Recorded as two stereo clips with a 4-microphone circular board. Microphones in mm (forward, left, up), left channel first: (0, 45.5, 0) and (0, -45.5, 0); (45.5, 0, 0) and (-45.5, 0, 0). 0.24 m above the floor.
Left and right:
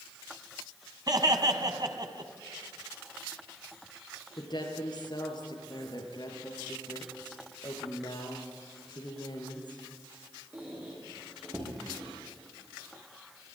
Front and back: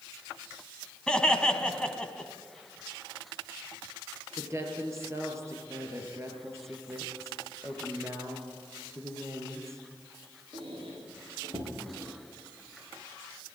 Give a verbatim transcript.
The dead themselves declare their dreadful secrets, open now to the winds.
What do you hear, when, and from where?
1.1 s laughter: 75° right, 2 m
4.4 s a woman speaking: 125° left, 5 m
10.5 s a squeak: 165° right, 9.5 m